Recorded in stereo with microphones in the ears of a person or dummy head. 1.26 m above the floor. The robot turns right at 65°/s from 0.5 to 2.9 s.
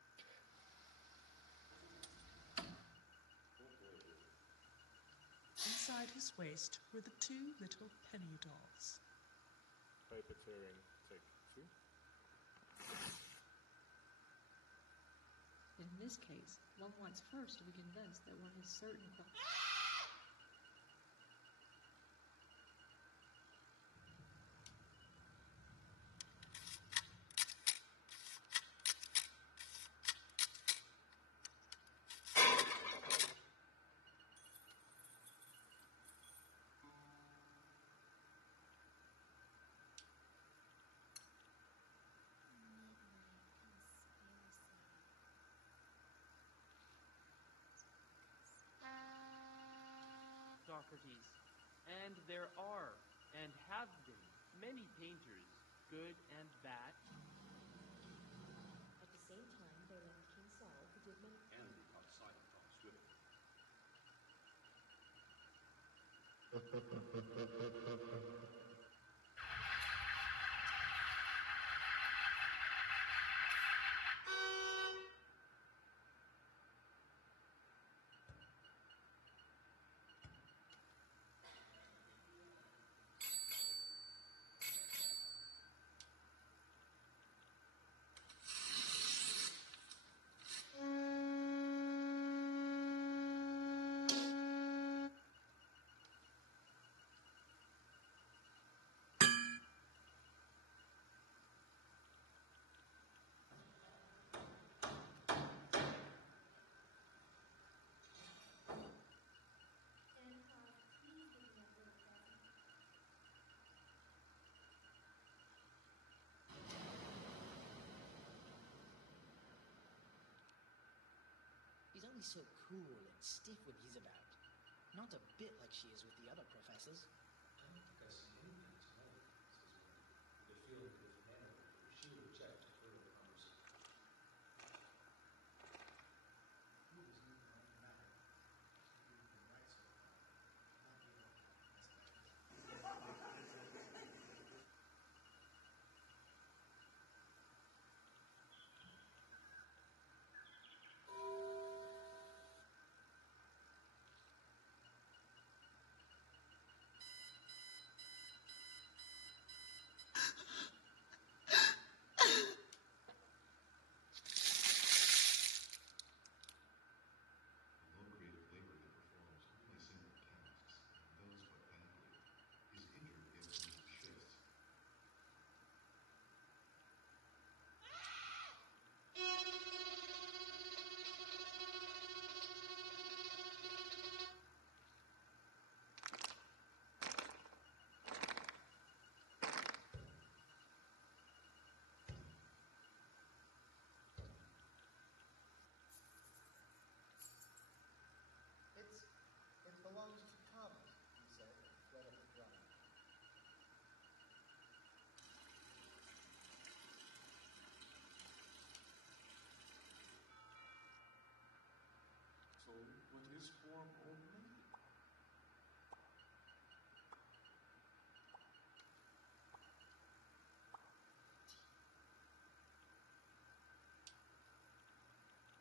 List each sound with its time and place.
0.2 s whispering: 25° right (ahead or behind), 0.8 m; by 0.7 s 35° right (ahead or behind), 0.8 m
1.7 s a sliding door: 85° right, 2.5 m; by 2.9 s 15° right (ahead or behind), 2.5 m
3.6 s a rattle: centre (ahead or behind), 7.5 m
5.7 s a woman speaking: 60° left (ahead or behind), 0.8 m
10.1 s tearing paper: 15° left (ahead or behind), 0.7 m
15.8 s a woman speaking: 30° left (ahead or behind), 0.8 m
19.3 s a scream: 45° right (ahead or behind), 5.5 m
23.9 s a camera shutter: 15° left (ahead or behind), 8 m
26.2 s a camera shutter: 70° left (ahead or behind), 0.6 m
32.4 s breaking glass: 10° left (ahead or behind), 0.8 m
34.4 s keys jangling: 70° right (ahead or behind), 6.5 m
36.8 s a guitar: 10° right (ahead or behind), 7.5 m
41.1 s cutlery clinking: centre (ahead or behind), 1.2 m
42.5 s whispering: 70° right (ahead or behind), 1.3 m
48.8 s a trumpet: 60° right (ahead or behind), 0.9 m
50.7 s a man speaking: 10° left (ahead or behind), 0.7 m
57.0 s a sliding door: 60° right (ahead or behind), 7 m
59.0 s a woman speaking: 30° right (ahead or behind), 2 m
61.5 s a man speaking: 45° right (ahead or behind), 2.5 m
66.5 s laughter: 70° right (ahead or behind), 1.0 m
69.4 s an alarm: 5° left (ahead or behind), 5 m
74.2 s a car horn: 85° right, 7 m
78.3 s a thud: 15° left (ahead or behind), 1.6 m
81.4 s a bicycle bell: 55° right (ahead or behind), 4 m
88.2 s tearing paper: 75° right (ahead or behind), 3.5 m
90.7 s a flute: 30° left (ahead or behind), 0.5 m
94.1 s a snare drum: 15° right (ahead or behind), 0.6 m
99.2 s hammering: 35° right (ahead or behind), 0.7 m
103.5 s hammering: 55° right (ahead or behind), 3.5 m
110.1 s a woman speaking: 85° right, 5 m
116.5 s an explosion: 50° right (ahead or behind), 8.5 m
121.9 s a man speaking: 35° right (ahead or behind), 1.2 m
127.6 s a man speaking: 70° right (ahead or behind), 6 m
133.6 s a crack: 50° right (ahead or behind), 3 m
136.9 s a man speaking: 70° right (ahead or behind), 9 m
142.5 s laughter: 15° left (ahead or behind), 0.5 m
148.5 s a bird: 40° right (ahead or behind), 8 m
151.1 s a bell: 30° right (ahead or behind), 1.4 m
157.0 s an alarm clock: 85° right, 4.5 m
160.2 s crying: 30° left (ahead or behind), 0.7 m
163.1 s crumpling: 55° right (ahead or behind), 1.5 m
167.8 s a man speaking: 5° left (ahead or behind), 9.5 m
173.4 s a splash: 70° right (ahead or behind), 0.7 m
177.8 s a scream: 45° right (ahead or behind), 5.5 m
179.2 s a violin: 45° right (ahead or behind), 0.5 m
186.0 s a crack: 70° right (ahead or behind), 1.2 m
189.9 s a thud: 40° right (ahead or behind), 2.5 m
195.9 s keys jangling: 20° right (ahead or behind), 4 m
198.8 s a man speaking: 20° right (ahead or behind), 6 m
205.2 s a running tap: 85° right, 5.5 m
210.3 s a doorbell: 40° right (ahead or behind), 7 m
212.6 s a man speaking: 25° right (ahead or behind), 3 m
214.7 s a pop: 75° right (ahead or behind), 2 m
221.5 s whispering: 5° left (ahead or behind), 4.5 m